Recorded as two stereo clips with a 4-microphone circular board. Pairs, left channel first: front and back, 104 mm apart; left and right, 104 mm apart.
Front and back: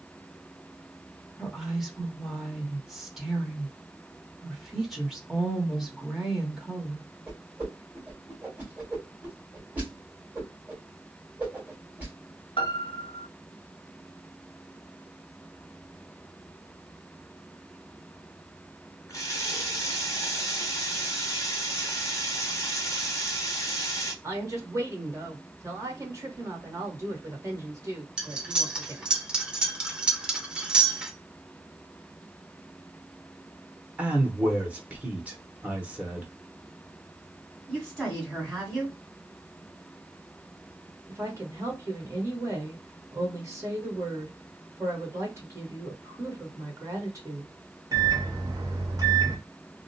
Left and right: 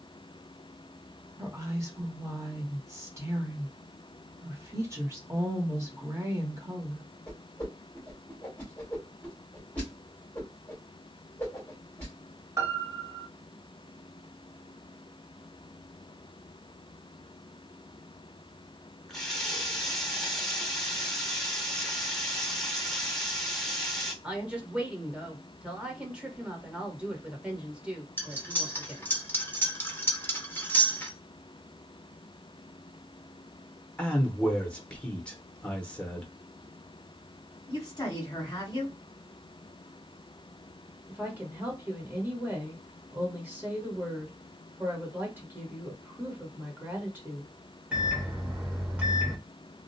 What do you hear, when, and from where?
1.4 s a woman speaking: 95° right, 0.9 m
7.3 s a whoosh: 135° left, 1.4 m
12.6 s a piano: 30° right, 0.6 m
19.1 s a running tap: 10° left, 0.7 m
24.2 s a woman speaking: 160° right, 1.0 m
28.2 s cutlery clinking: 115° left, 0.6 m
34.0 s a man speaking: 145° left, 0.7 m
37.7 s a woman speaking: 115° left, 1.5 m
41.1 s a woman speaking: 145° right, 1.1 m
47.9 s a microwave: 160° right, 1.0 m